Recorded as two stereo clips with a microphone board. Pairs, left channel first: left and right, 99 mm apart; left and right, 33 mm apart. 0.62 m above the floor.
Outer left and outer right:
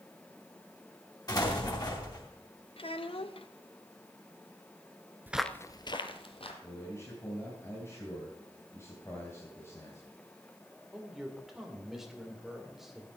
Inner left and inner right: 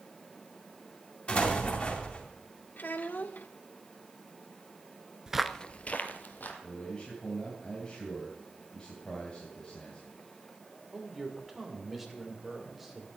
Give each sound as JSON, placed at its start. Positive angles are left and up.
{"t": 1.3, "sound": "an explosion", "side_deg": 40, "distance_m": 3.0}
{"t": 2.8, "sound": "a child speaking", "side_deg": 60, "distance_m": 1.1}
{"t": 5.3, "sound": "footsteps", "side_deg": -20, "distance_m": 0.6}
{"t": 6.6, "sound": "a man speaking", "side_deg": 25, "distance_m": 3.0}
{"t": 10.9, "sound": "a man speaking", "side_deg": 0, "distance_m": 2.5}